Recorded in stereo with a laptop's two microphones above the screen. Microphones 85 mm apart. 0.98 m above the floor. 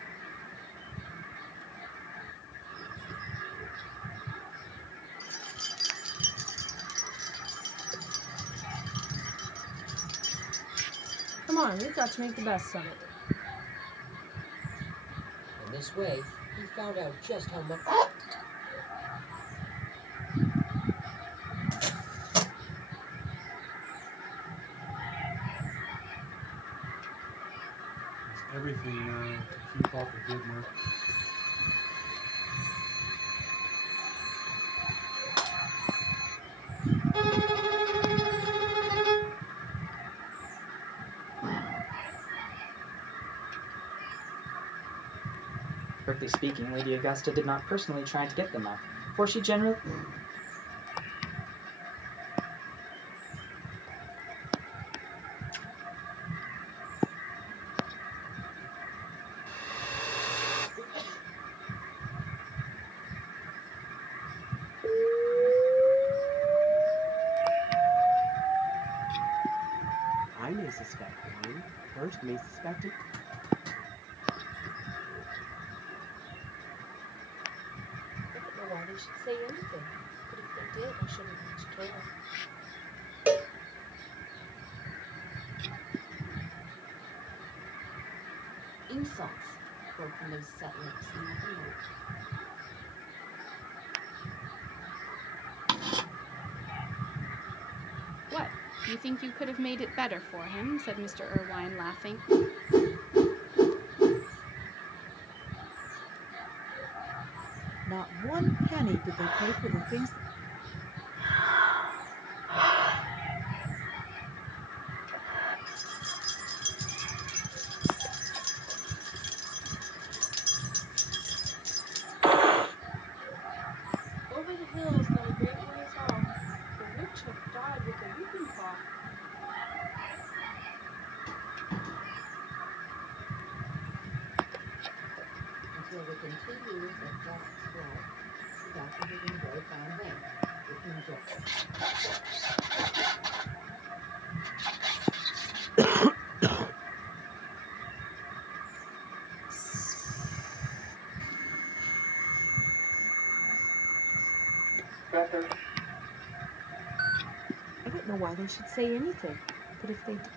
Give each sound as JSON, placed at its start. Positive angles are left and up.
{"t": 5.2, "sound": "keys jangling", "side_deg": 25, "distance_m": 0.8}
{"t": 11.5, "sound": "a woman speaking", "side_deg": -45, "distance_m": 1.0}
{"t": 15.6, "sound": "a man speaking", "side_deg": -80, "distance_m": 4.0}
{"t": 17.9, "sound": "a zipper", "side_deg": -50, "distance_m": 1.1}
{"t": 21.7, "sound": "tape being pulled", "side_deg": -80, "distance_m": 2.5}
{"t": 28.3, "sound": "a man speaking", "side_deg": 35, "distance_m": 1.8}
{"t": 30.7, "sound": "a phone ringing", "side_deg": -65, "distance_m": 2.0}
{"t": 35.4, "sound": "breaking glass", "side_deg": -70, "distance_m": 2.5}
{"t": 37.1, "sound": "a violin", "side_deg": -65, "distance_m": 1.9}
{"t": 41.4, "sound": "breathing", "side_deg": 30, "distance_m": 0.5}
{"t": 46.1, "sound": "a man speaking", "side_deg": -55, "distance_m": 1.9}
{"t": 49.8, "sound": "breathing", "side_deg": -80, "distance_m": 2.5}
{"t": 55.5, "sound": "a splash", "side_deg": 25, "distance_m": 0.7}
{"t": 59.5, "sound": "a hair dryer", "side_deg": 25, "distance_m": 1.7}
{"t": 60.8, "sound": "a sneeze", "side_deg": -60, "distance_m": 3.0}
{"t": 64.8, "sound": "an explosion", "side_deg": -75, "distance_m": 3.0}
{"t": 70.3, "sound": "a woman speaking", "side_deg": -30, "distance_m": 0.7}
{"t": 73.0, "sound": "a zipper", "side_deg": -75, "distance_m": 3.0}
{"t": 78.3, "sound": "a woman speaking", "side_deg": -75, "distance_m": 4.0}
{"t": 83.3, "sound": "a cowbell", "side_deg": -15, "distance_m": 0.9}
{"t": 88.9, "sound": "a woman speaking", "side_deg": -70, "distance_m": 3.0}
{"t": 95.7, "sound": "ticking", "side_deg": -60, "distance_m": 1.2}
{"t": 98.3, "sound": "a woman speaking", "side_deg": -5, "distance_m": 0.6}
{"t": 102.3, "sound": "a whoosh", "side_deg": 55, "distance_m": 1.4}
{"t": 107.9, "sound": "a woman speaking", "side_deg": -30, "distance_m": 0.8}
{"t": 109.2, "sound": "breathing", "side_deg": -70, "distance_m": 3.0}
{"t": 115.7, "sound": "keys jangling", "side_deg": -85, "distance_m": 2.5}
{"t": 122.2, "sound": "a gunshot", "side_deg": -80, "distance_m": 1.3}
{"t": 124.3, "sound": "a woman speaking", "side_deg": -70, "distance_m": 4.0}
{"t": 131.3, "sound": "a rattle", "side_deg": 55, "distance_m": 1.7}
{"t": 135.7, "sound": "a woman speaking", "side_deg": -80, "distance_m": 2.5}
{"t": 141.3, "sound": "a squeak", "side_deg": -50, "distance_m": 1.4}
{"t": 145.8, "sound": "a cough", "side_deg": -25, "distance_m": 0.5}
{"t": 149.5, "sound": "whispering", "side_deg": 55, "distance_m": 1.3}
{"t": 151.2, "sound": "an alarm", "side_deg": -65, "distance_m": 1.7}
{"t": 157.8, "sound": "a woman speaking", "side_deg": -35, "distance_m": 1.1}